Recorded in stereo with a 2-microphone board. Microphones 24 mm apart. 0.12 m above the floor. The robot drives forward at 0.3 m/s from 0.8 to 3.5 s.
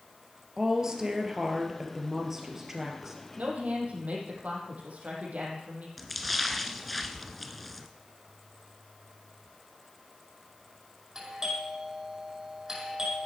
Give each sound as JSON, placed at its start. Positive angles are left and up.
{"t": 0.6, "sound": "a woman speaking", "side_deg": -20, "distance_m": 2.5}
{"t": 3.4, "sound": "a woman speaking", "side_deg": -75, "distance_m": 4.5}
{"t": 6.0, "sound": "a splash", "side_deg": 5, "distance_m": 1.0}
{"t": 11.2, "sound": "a doorbell", "side_deg": -20, "distance_m": 5.0}